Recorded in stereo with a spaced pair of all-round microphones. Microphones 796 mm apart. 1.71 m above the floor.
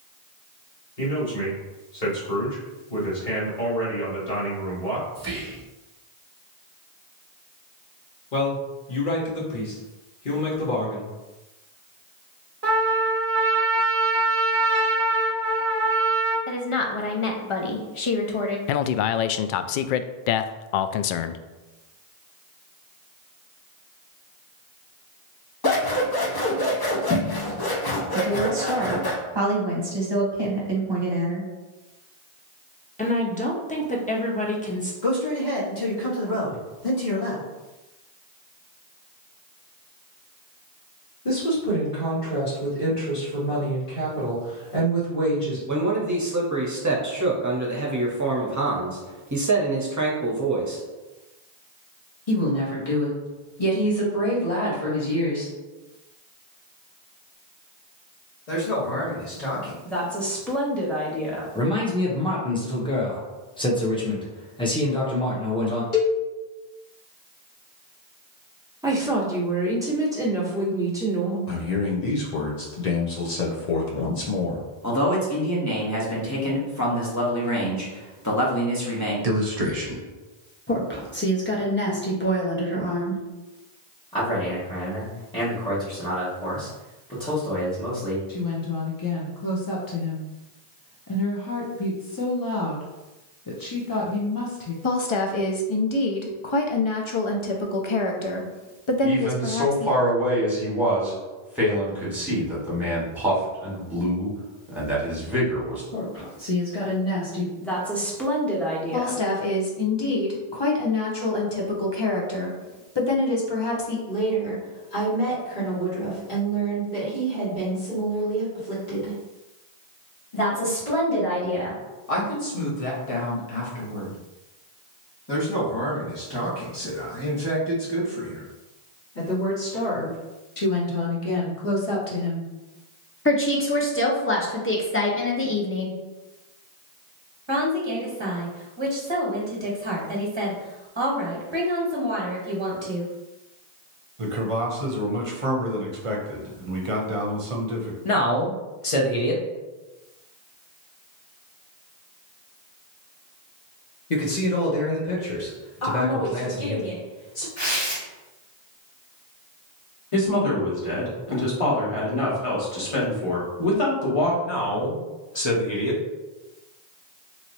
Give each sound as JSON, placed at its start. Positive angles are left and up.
{"t": 1.0, "sound": "a man speaking", "side_deg": 50, "distance_m": 1.9}
{"t": 5.2, "sound": "whispering", "side_deg": -30, "distance_m": 0.6}
{"t": 8.3, "sound": "a man speaking", "side_deg": 85, "distance_m": 1.2}
{"t": 12.6, "sound": "a trumpet", "side_deg": -45, "distance_m": 0.8}
{"t": 16.5, "sound": "a woman speaking", "side_deg": 45, "distance_m": 0.6}
{"t": 18.7, "sound": "a man speaking", "side_deg": 80, "distance_m": 0.5}
{"t": 25.6, "sound": "scissors", "side_deg": 30, "distance_m": 0.6}
{"t": 28.1, "sound": "a woman speaking", "side_deg": -30, "distance_m": 1.0}
{"t": 33.0, "sound": "a woman speaking", "side_deg": 10, "distance_m": 0.5}
{"t": 35.0, "sound": "a man speaking", "side_deg": 60, "distance_m": 1.6}
{"t": 41.2, "sound": "a woman speaking", "side_deg": 70, "distance_m": 1.7}
{"t": 45.7, "sound": "a man speaking", "side_deg": -25, "distance_m": 0.7}
{"t": 52.3, "sound": "a woman speaking", "side_deg": 45, "distance_m": 1.3}
{"t": 58.5, "sound": "a man speaking", "side_deg": 50, "distance_m": 1.7}
{"t": 59.9, "sound": "a woman speaking", "side_deg": 0, "distance_m": 1.0}
{"t": 61.5, "sound": "a man speaking", "side_deg": 5, "distance_m": 0.6}
{"t": 65.9, "sound": "a cowbell", "side_deg": 70, "distance_m": 1.1}
{"t": 68.8, "sound": "a woman speaking", "side_deg": -5, "distance_m": 0.8}
{"t": 71.5, "sound": "a man speaking", "side_deg": 55, "distance_m": 0.9}
{"t": 74.8, "sound": "a man speaking", "side_deg": 20, "distance_m": 1.1}
{"t": 79.2, "sound": "a man speaking", "side_deg": -50, "distance_m": 0.8}
{"t": 80.7, "sound": "a woman speaking", "side_deg": 15, "distance_m": 1.0}
{"t": 84.1, "sound": "a man speaking", "side_deg": 5, "distance_m": 1.2}
{"t": 88.3, "sound": "a woman speaking", "side_deg": 30, "distance_m": 0.5}
{"t": 94.8, "sound": "a woman speaking", "side_deg": 40, "distance_m": 0.6}
{"t": 99.0, "sound": "a man speaking", "side_deg": 0, "distance_m": 1.4}
{"t": 105.9, "sound": "a woman speaking", "side_deg": 45, "distance_m": 1.0}
{"t": 107.6, "sound": "a woman speaking", "side_deg": 0, "distance_m": 0.8}
{"t": 108.9, "sound": "a woman speaking", "side_deg": 35, "distance_m": 0.7}
{"t": 114.1, "sound": "a woman speaking", "side_deg": 70, "distance_m": 2.0}
{"t": 120.3, "sound": "a woman speaking", "side_deg": 50, "distance_m": 1.8}
{"t": 122.1, "sound": "a woman speaking", "side_deg": 45, "distance_m": 1.2}
{"t": 125.3, "sound": "a man speaking", "side_deg": 30, "distance_m": 1.5}
{"t": 129.2, "sound": "a woman speaking", "side_deg": 70, "distance_m": 1.9}
{"t": 130.6, "sound": "a woman speaking", "side_deg": 45, "distance_m": 0.9}
{"t": 133.2, "sound": "a woman speaking", "side_deg": 15, "distance_m": 0.6}
{"t": 137.5, "sound": "a woman speaking", "side_deg": -35, "distance_m": 1.1}
{"t": 144.2, "sound": "a man speaking", "side_deg": -40, "distance_m": 0.8}
{"t": 148.1, "sound": "a man speaking", "side_deg": 40, "distance_m": 0.7}
{"t": 154.1, "sound": "a man speaking", "side_deg": 60, "distance_m": 1.1}
{"t": 155.8, "sound": "a woman speaking", "side_deg": 75, "distance_m": 1.7}
{"t": 157.6, "sound": "tearing paper", "side_deg": 45, "distance_m": 1.9}
{"t": 160.1, "sound": "a woman speaking", "side_deg": 40, "distance_m": 1.3}
{"t": 164.4, "sound": "a man speaking", "side_deg": 35, "distance_m": 0.9}